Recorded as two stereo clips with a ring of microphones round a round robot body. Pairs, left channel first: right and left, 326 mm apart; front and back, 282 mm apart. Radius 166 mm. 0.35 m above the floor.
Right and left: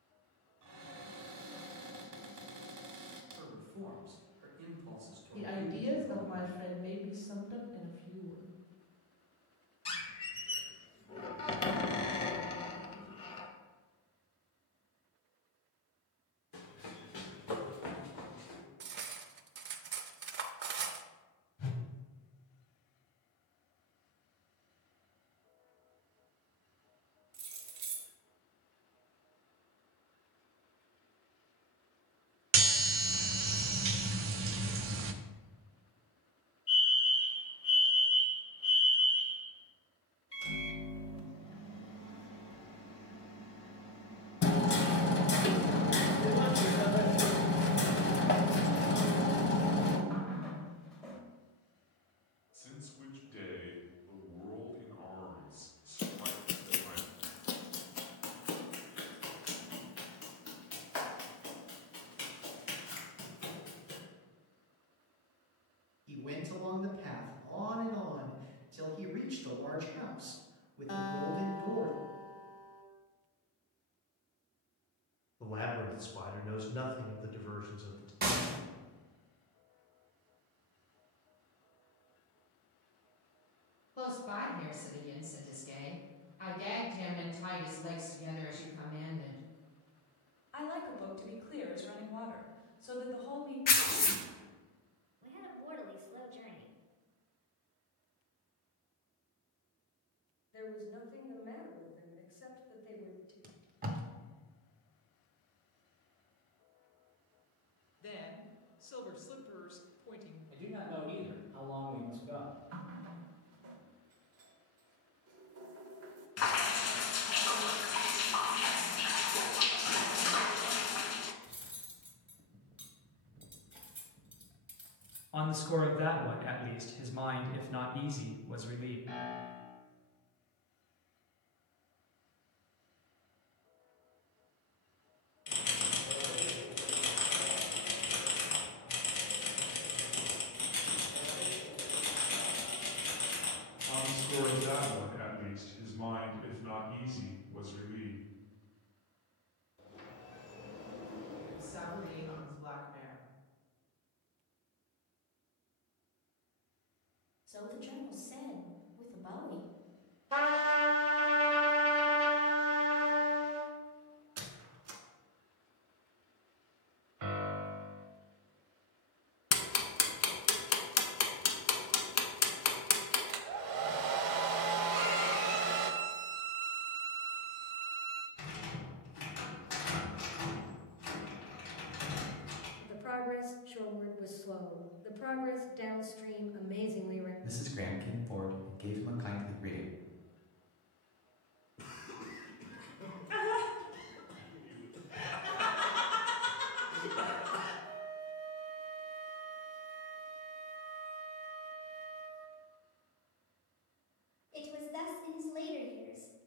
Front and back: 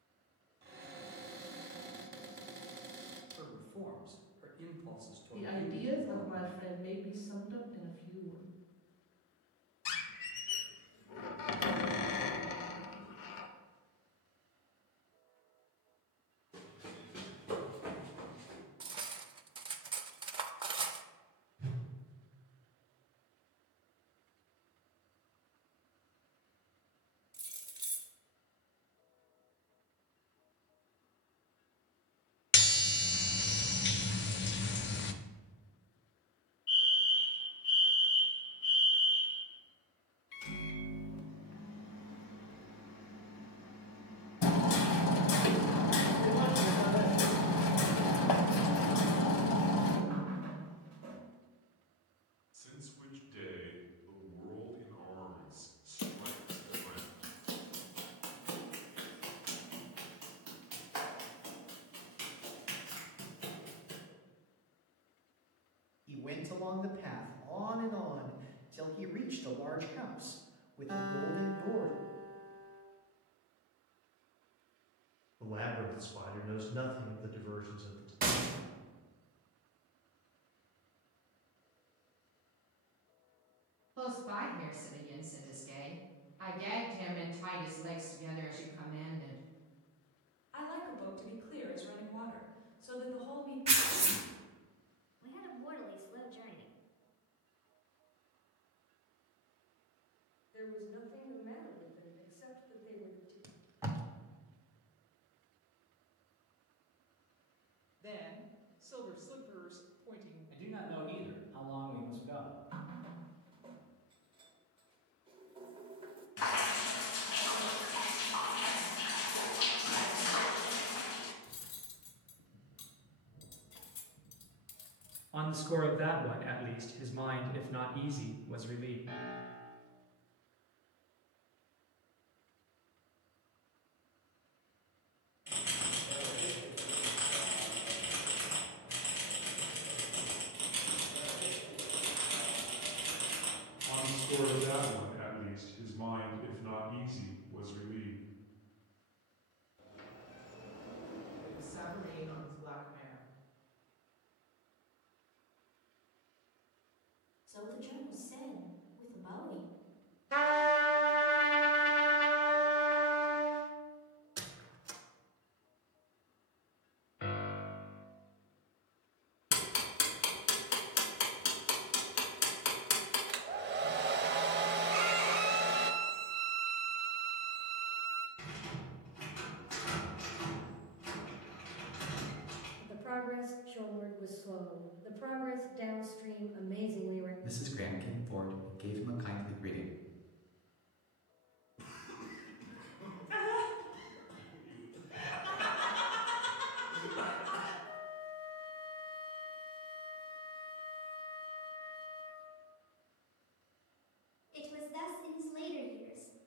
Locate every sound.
0.6 s a cupboard door: 125° left, 1.3 m
3.4 s a man speaking: 110° left, 1.3 m
5.3 s a woman speaking: 15° right, 1.9 m
9.8 s a squeak: 15° right, 0.5 m
16.5 s running footsteps: 100° right, 2.5 m; by 18.6 s 120° right, 4.5 m
18.8 s cutlery clinking: 120° left, 0.5 m
21.6 s a whoosh: 120° right, 1.0 m
27.3 s keys jangling: 105° left, 1.1 m
32.5 s a chime: 45° left, 0.6 m
36.7 s a fire alarm: 30° right, 2.5 m
40.3 s a microwave: 20° right, 1.2 m
44.4 s hammering: 30° right, 0.6 m
50.1 s a running tap: straight behind, 1.1 m
52.5 s a man speaking: 170° right, 2.0 m
56.0 s running footsteps: 25° right, 0.5 m; by 64.0 s 150° right, 5 m
63.0 s a finger snap: 110° right, 1.8 m
66.1 s a man speaking: 100° left, 1.7 m
70.9 s a guitar: 120° right, 2 m
75.4 s a man speaking: 140° right, 1.2 m
78.2 s a gunshot: 135° left, 1.2 m
84.0 s a woman speaking: 145° right, 1.6 m
90.5 s a woman speaking: 40° right, 2.0 m
93.7 s tearing paper: 130° right, 0.6 m
95.2 s a woman speaking: 25° left, 1.2 m
100.5 s a woman speaking: 45° right, 2 m
103.4 s tape being pulled: 110° left, 0.8 m
108.0 s a woman speaking: 105° right, 1.0 m
110.5 s a man speaking: 165° left, 1.8 m
112.7 s a running tap: 115° left, 0.7 m
116.4 s dripping: 40° right, 0.6 m
121.4 s cutlery clinking: 5° left, 1.1 m
125.3 s a man speaking: 125° right, 1.7 m
129.1 s a piano: 150° right, 3 m
135.5 s a bell: 100° right, 2.0 m
140.5 s a bell: 150° right, 3 m
143.9 s a man speaking: 140° right, 3 m
149.8 s a sliding door: 30° right, 1.8 m
151.4 s a woman speaking: 115° right, 3 m
157.5 s a woman speaking: 40° right, 1.7 m
160.3 s a trumpet: 155° left, 1.4 m
164.4 s a squeak: 130° left, 1.2 m
167.2 s a piano: 55° left, 0.7 m
169.5 s ticking: 45° right, 0.7 m
173.3 s a hair dryer: 125° left, 0.5 m
174.9 s a violin: 145° left, 0.6 m
178.4 s a rattle: 85° right, 1.9 m
182.8 s a woman speaking: 110° right, 1.2 m
187.4 s a man speaking: 15° right, 2.0 m
191.8 s laughter: 45° right, 0.9 m
197.8 s a flute: 75° left, 0.5 m
204.5 s a woman speaking: 10° right, 1.8 m